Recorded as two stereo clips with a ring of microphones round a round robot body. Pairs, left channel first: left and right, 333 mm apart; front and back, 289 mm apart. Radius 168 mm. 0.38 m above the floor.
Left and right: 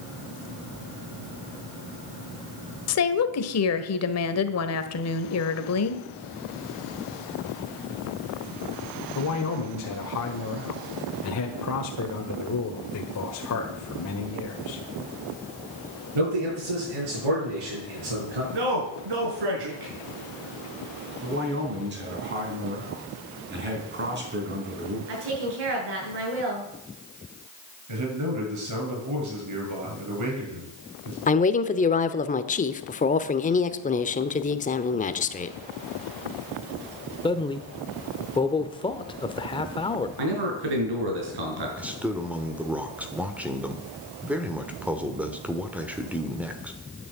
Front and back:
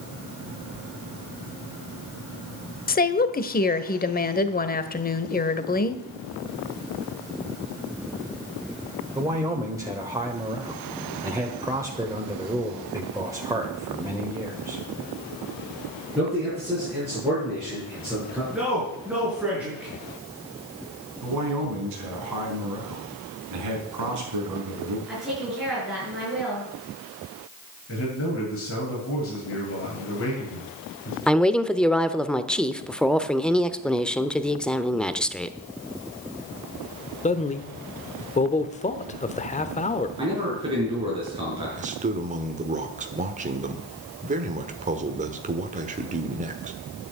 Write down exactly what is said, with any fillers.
"Say, look here," he demanded one afternoon irritably. The Wyomings had a high morale and had prospered under the rule of Big Boss Hart for many years. Note the emphasis and subordination in some company. No, no, Frederick. The Wyomings had a high morale and had prospered under the rule. I've taken care of that, and I will. It had noted the sound of voices nearby and awakened him. I'm waiting for the arrival of my chief before offering any explanation to the examining magistrate. Suddenly, Bobo thought of the half hour. I never could endure this contact. I stood among the rocks, watching them, very much puzzled as to what I should do next.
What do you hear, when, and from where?
2.9 s a woman speaking: 55° left, 1.4 m
9.2 s a man speaking: 105° left, 1.7 m
16.1 s a man speaking: 90° right, 8 m
18.5 s a man speaking: 95° right, 6 m
21.2 s a man speaking: 150° right, 4.5 m
25.1 s a woman speaking: 90° right, 6.5 m
27.9 s a man speaking: 55° right, 8 m
31.3 s a woman speaking: 85° left, 0.8 m
37.2 s a man speaking: 30° left, 0.9 m
40.2 s a man speaking: 105° right, 5.5 m
41.8 s a man speaking: 170° right, 1.3 m